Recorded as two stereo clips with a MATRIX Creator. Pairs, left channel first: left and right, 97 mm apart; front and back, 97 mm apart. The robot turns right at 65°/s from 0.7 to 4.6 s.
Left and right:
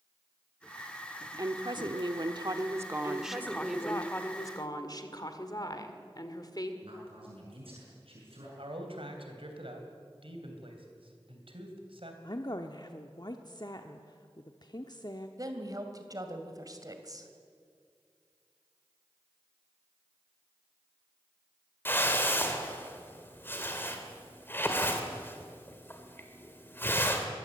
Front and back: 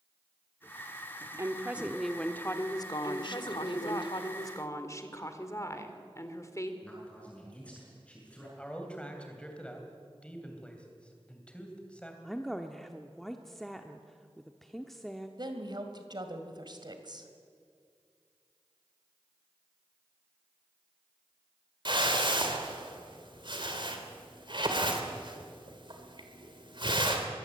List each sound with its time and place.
1.4 s a woman speaking: 130° right, 1.3 m; by 4.0 s 45° left, 1.3 m
3.0 s a woman speaking: 50° right, 1.9 m; by 6.7 s 50° left, 1.9 m
6.8 s a man speaking: 75° right, 7 m
8.6 s a man speaking: 80° right, 3.5 m
12.2 s a woman speaking: 85° left, 0.9 m
15.4 s a woman speaking: 140° right, 2.5 m
21.9 s a whoosh: 155° left, 2 m